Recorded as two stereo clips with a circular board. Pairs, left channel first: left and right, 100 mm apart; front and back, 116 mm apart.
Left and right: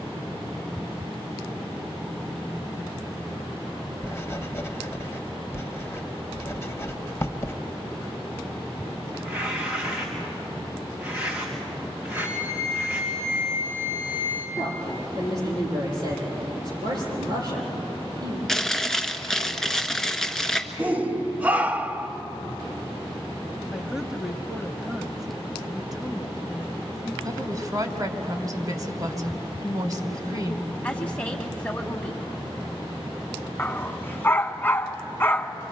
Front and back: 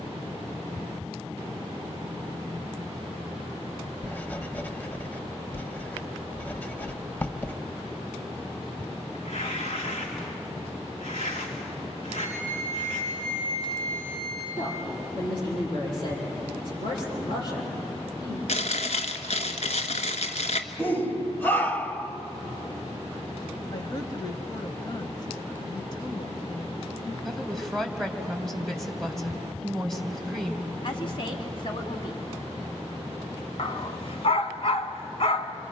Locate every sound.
4.0 s writing: 60° left, 0.7 m
9.1 s tearing paper: 15° right, 4 m
12.1 s a flute: 20° right, 7.5 m
14.6 s a woman speaking: 45° right, 9 m
18.5 s chewing: 5° left, 1.3 m
20.8 s a shout: 45° right, 0.9 m
23.7 s a woman speaking: 5° right, 1.1 m
27.2 s a woman speaking: 85° right, 1.9 m
30.8 s a woman speaking: 15° left, 2 m
33.6 s a dog barking: 25° left, 0.8 m